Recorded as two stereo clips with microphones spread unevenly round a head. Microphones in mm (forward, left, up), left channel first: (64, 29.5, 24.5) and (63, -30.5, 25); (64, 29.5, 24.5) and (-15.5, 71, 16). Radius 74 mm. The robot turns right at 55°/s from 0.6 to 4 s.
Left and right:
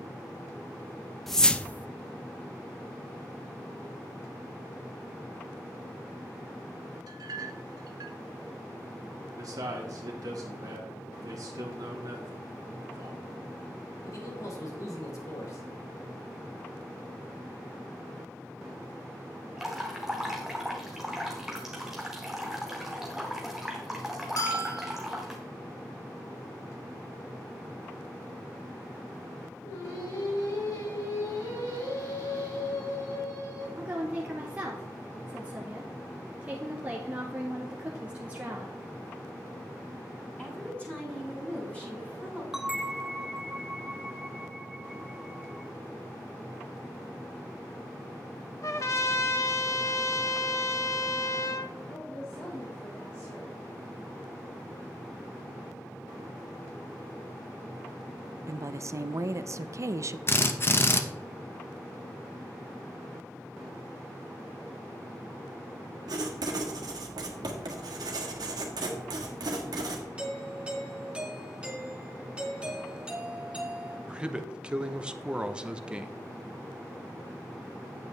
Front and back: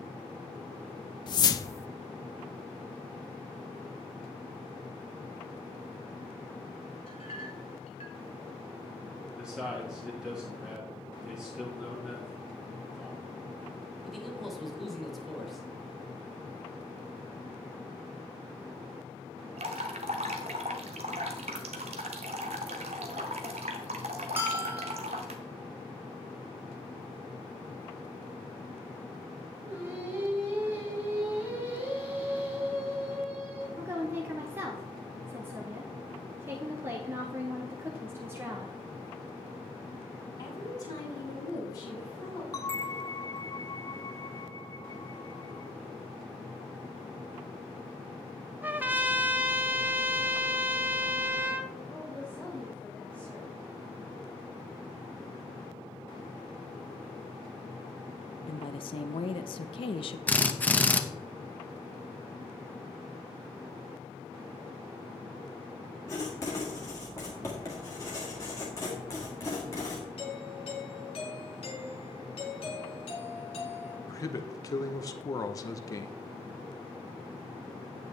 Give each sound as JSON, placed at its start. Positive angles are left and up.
{"t": 1.3, "sound": "a whoosh", "azimuth_deg": 0, "distance_m": 0.5}
{"t": 7.1, "sound": "a clink", "azimuth_deg": -80, "distance_m": 0.8}
{"t": 9.3, "sound": "a man speaking", "azimuth_deg": -125, "distance_m": 1.5}
{"t": 14.0, "sound": "a man speaking", "azimuth_deg": 65, "distance_m": 3.0}
{"t": 19.6, "sound": "dripping", "azimuth_deg": -175, "distance_m": 0.8}
{"t": 24.4, "sound": "a bell", "azimuth_deg": 90, "distance_m": 3.0}
{"t": 29.6, "sound": "singing", "azimuth_deg": 85, "distance_m": 4.5}
{"t": 33.8, "sound": "a woman speaking", "azimuth_deg": -155, "distance_m": 0.8}
{"t": 40.4, "sound": "a woman speaking", "azimuth_deg": 20, "distance_m": 5.0}
{"t": 42.5, "sound": "a bell", "azimuth_deg": -10, "distance_m": 0.7}
{"t": 48.6, "sound": "a trumpet", "azimuth_deg": 90, "distance_m": 0.9}
{"t": 51.9, "sound": "a woman speaking", "azimuth_deg": 45, "distance_m": 2.0}
{"t": 58.5, "sound": "a woman speaking", "azimuth_deg": -60, "distance_m": 0.6}
{"t": 60.3, "sound": "a drill", "azimuth_deg": 50, "distance_m": 1.0}
{"t": 66.1, "sound": "writing", "azimuth_deg": -100, "distance_m": 1.6}
{"t": 70.2, "sound": "a doorbell", "azimuth_deg": -20, "distance_m": 4.0}
{"t": 74.1, "sound": "a man speaking", "azimuth_deg": -30, "distance_m": 0.8}